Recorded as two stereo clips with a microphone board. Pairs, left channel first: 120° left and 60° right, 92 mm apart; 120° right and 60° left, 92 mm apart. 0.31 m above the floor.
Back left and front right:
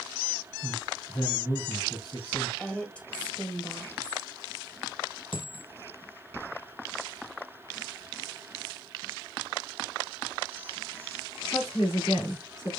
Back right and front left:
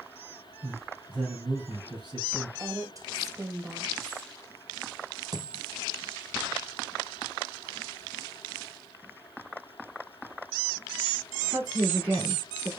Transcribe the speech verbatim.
Then a movement of success. Edit spin box. Let's move again. The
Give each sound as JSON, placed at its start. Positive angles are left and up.
{"t": 0.6, "sound": "a man speaking", "azimuth_deg": 85, "distance_m": 3.0}
{"t": 2.6, "sound": "a woman speaking", "azimuth_deg": 50, "distance_m": 1.5}
{"t": 5.3, "sound": "a dropped coin", "azimuth_deg": 105, "distance_m": 0.6}
{"t": 11.5, "sound": "a woman speaking", "azimuth_deg": 95, "distance_m": 2.5}